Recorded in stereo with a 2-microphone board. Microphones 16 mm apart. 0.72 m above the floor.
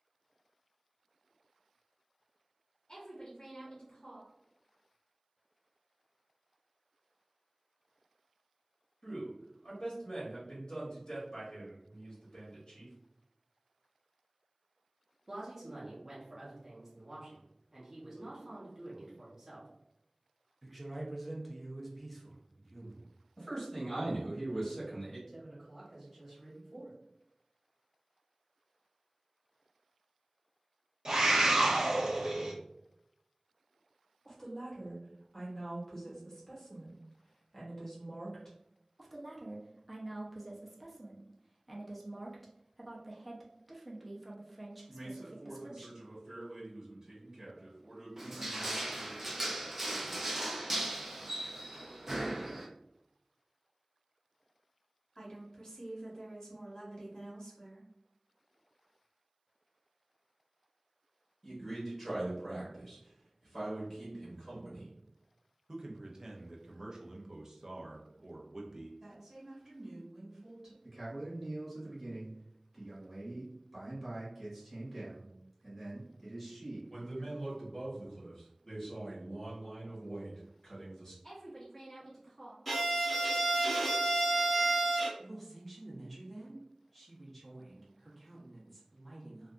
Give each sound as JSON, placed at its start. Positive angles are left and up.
{"t": 2.9, "sound": "a woman speaking", "side_deg": 50, "distance_m": 0.9}
{"t": 9.0, "sound": "a man speaking", "side_deg": 50, "distance_m": 0.9}
{"t": 15.3, "sound": "a woman speaking", "side_deg": -20, "distance_m": 0.9}
{"t": 20.6, "sound": "a man speaking", "side_deg": 0, "distance_m": 0.5}
{"t": 23.4, "sound": "a man speaking", "side_deg": 15, "distance_m": 1.3}
{"t": 25.3, "sound": "a man speaking", "side_deg": -20, "distance_m": 1.2}
{"t": 31.1, "sound": "a scream", "side_deg": -40, "distance_m": 0.7}
{"t": 34.2, "sound": "a woman speaking", "side_deg": 30, "distance_m": 1.2}
{"t": 39.0, "sound": "a woman speaking", "side_deg": 5, "distance_m": 0.6}
{"t": 44.9, "sound": "a man speaking", "side_deg": -35, "distance_m": 1.5}
{"t": 48.2, "sound": "crushing", "side_deg": -15, "distance_m": 0.6}
{"t": 55.1, "sound": "a woman speaking", "side_deg": 30, "distance_m": 1.0}
{"t": 61.4, "sound": "a man speaking", "side_deg": 0, "distance_m": 1.3}
{"t": 65.7, "sound": "a man speaking", "side_deg": -35, "distance_m": 0.6}
{"t": 69.0, "sound": "a woman speaking", "side_deg": -30, "distance_m": 1.5}
{"t": 70.8, "sound": "a man speaking", "side_deg": 5, "distance_m": 1.5}
{"t": 76.9, "sound": "a man speaking", "side_deg": 35, "distance_m": 1.2}
{"t": 81.2, "sound": "a woman speaking", "side_deg": 20, "distance_m": 0.7}
{"t": 82.7, "sound": "a violin", "side_deg": 5, "distance_m": 1.6}
{"t": 85.2, "sound": "a woman speaking", "side_deg": 5, "distance_m": 0.8}